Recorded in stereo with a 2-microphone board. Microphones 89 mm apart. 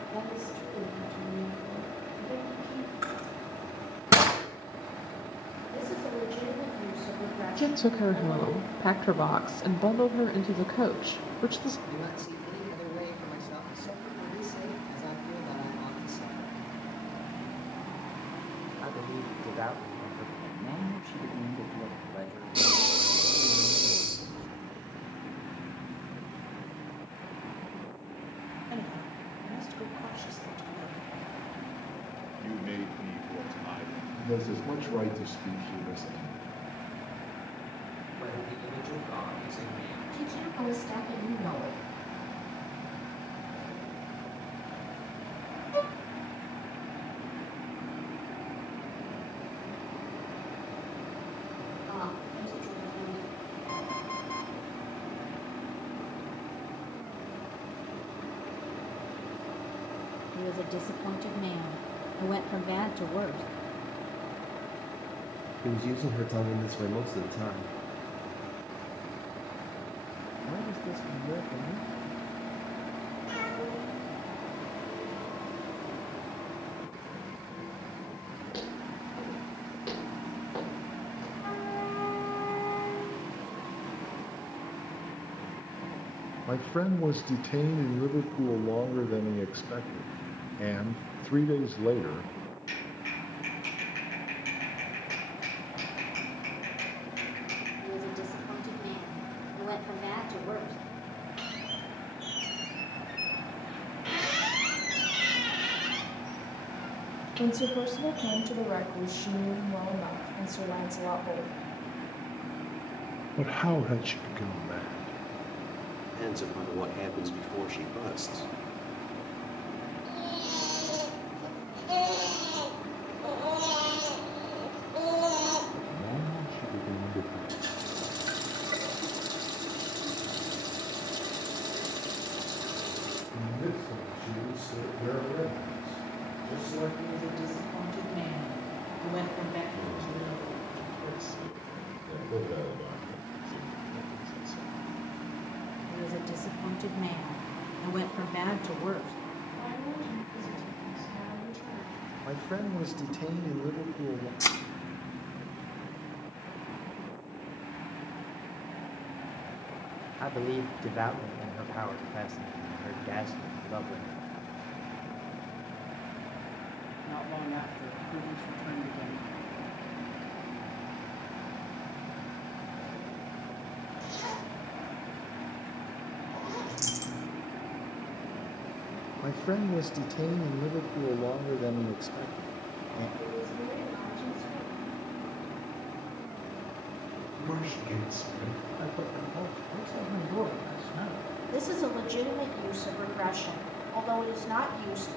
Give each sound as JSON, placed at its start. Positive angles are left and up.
{"t": 0.1, "sound": "a woman speaking", "side_deg": 30, "distance_m": 4.5}
{"t": 3.0, "sound": "crushing", "side_deg": -35, "distance_m": 3.5}
{"t": 5.7, "sound": "a woman speaking", "side_deg": 0, "distance_m": 3.0}
{"t": 7.6, "sound": "a woman speaking", "side_deg": 55, "distance_m": 0.7}
{"t": 11.9, "sound": "a man speaking", "side_deg": 65, "distance_m": 2.0}
{"t": 18.8, "sound": "a man speaking", "side_deg": -35, "distance_m": 0.9}
{"t": 20.4, "sound": "a man speaking", "side_deg": 5, "distance_m": 0.7}
{"t": 22.6, "sound": "breathing", "side_deg": -80, "distance_m": 0.8}
{"t": 28.7, "sound": "a woman speaking", "side_deg": -40, "distance_m": 2.5}
{"t": 32.4, "sound": "a man speaking", "side_deg": -10, "distance_m": 0.8}
{"t": 34.1, "sound": "a man speaking", "side_deg": 25, "distance_m": 2.0}
{"t": 38.2, "sound": "a man speaking", "side_deg": 15, "distance_m": 5.5}
{"t": 40.1, "sound": "a woman speaking", "side_deg": 40, "distance_m": 9.0}
{"t": 45.7, "sound": "a violin", "side_deg": 20, "distance_m": 0.6}
{"t": 51.9, "sound": "a woman speaking", "side_deg": 20, "distance_m": 8.0}
{"t": 53.7, "sound": "an alarm clock", "side_deg": 25, "distance_m": 1.5}
{"t": 60.4, "sound": "a woman speaking", "side_deg": 70, "distance_m": 0.7}
{"t": 65.6, "sound": "a man speaking", "side_deg": 20, "distance_m": 0.8}
{"t": 70.5, "sound": "a man speaking", "side_deg": 30, "distance_m": 0.6}
{"t": 73.3, "sound": "a cat meowing", "side_deg": 25, "distance_m": 3.0}
{"t": 78.5, "sound": "footsteps", "side_deg": 45, "distance_m": 6.5}
{"t": 81.3, "sound": "a flute", "side_deg": 25, "distance_m": 1.3}
{"t": 86.5, "sound": "a man speaking", "side_deg": 15, "distance_m": 0.6}
{"t": 92.7, "sound": "a clap", "side_deg": 45, "distance_m": 8.5}
{"t": 97.8, "sound": "a woman speaking", "side_deg": 35, "distance_m": 4.0}
{"t": 101.4, "sound": "a squeak", "side_deg": -5, "distance_m": 2.0}
{"t": 107.4, "sound": "a woman speaking", "side_deg": 45, "distance_m": 1.7}
{"t": 113.4, "sound": "a man speaking", "side_deg": 5, "distance_m": 0.7}
{"t": 116.2, "sound": "a man speaking", "side_deg": -5, "distance_m": 1.1}
{"t": 120.0, "sound": "a baby crying", "side_deg": -50, "distance_m": 2.5}
{"t": 125.7, "sound": "a man speaking", "side_deg": 70, "distance_m": 0.9}
{"t": 127.5, "sound": "a running tap", "side_deg": -50, "distance_m": 1.2}
{"t": 133.3, "sound": "a man speaking", "side_deg": 50, "distance_m": 5.5}
{"t": 137.0, "sound": "a woman speaking", "side_deg": 0, "distance_m": 2.5}
{"t": 139.7, "sound": "a man speaking", "side_deg": -70, "distance_m": 3.5}
{"t": 145.9, "sound": "a woman speaking", "side_deg": 30, "distance_m": 1.5}
{"t": 149.6, "sound": "a woman speaking", "side_deg": 35, "distance_m": 7.5}
{"t": 152.2, "sound": "a man speaking", "side_deg": -10, "distance_m": 1.1}
{"t": 154.4, "sound": "a thud", "side_deg": 35, "distance_m": 0.8}
{"t": 160.2, "sound": "a man speaking", "side_deg": 10, "distance_m": 0.9}
{"t": 167.1, "sound": "a man speaking", "side_deg": 50, "distance_m": 1.3}
{"t": 174.0, "sound": "a zipper", "side_deg": 50, "distance_m": 2.5}
{"t": 176.7, "sound": "a dropped coin", "side_deg": -35, "distance_m": 0.8}
{"t": 179.2, "sound": "a man speaking", "side_deg": 55, "distance_m": 0.6}
{"t": 183.2, "sound": "a woman speaking", "side_deg": 45, "distance_m": 8.5}
{"t": 187.4, "sound": "a man speaking", "side_deg": -15, "distance_m": 3.0}
{"t": 188.8, "sound": "a man speaking", "side_deg": -75, "distance_m": 1.8}
{"t": 191.5, "sound": "a woman speaking", "side_deg": -30, "distance_m": 2.0}